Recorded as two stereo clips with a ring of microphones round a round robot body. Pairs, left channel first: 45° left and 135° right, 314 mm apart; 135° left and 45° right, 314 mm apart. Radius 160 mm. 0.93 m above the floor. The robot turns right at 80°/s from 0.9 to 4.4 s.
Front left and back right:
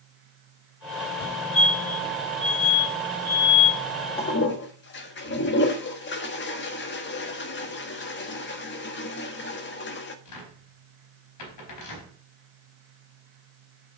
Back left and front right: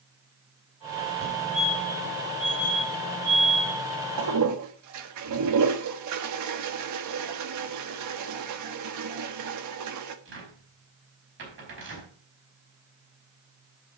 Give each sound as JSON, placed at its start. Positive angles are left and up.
{"t": 1.2, "sound": "a fire alarm", "azimuth_deg": 65, "distance_m": 7.5}
{"t": 4.2, "sound": "a toilet flushing", "azimuth_deg": -30, "distance_m": 1.6}
{"t": 10.2, "sound": "a cupboard door", "azimuth_deg": 10, "distance_m": 4.5}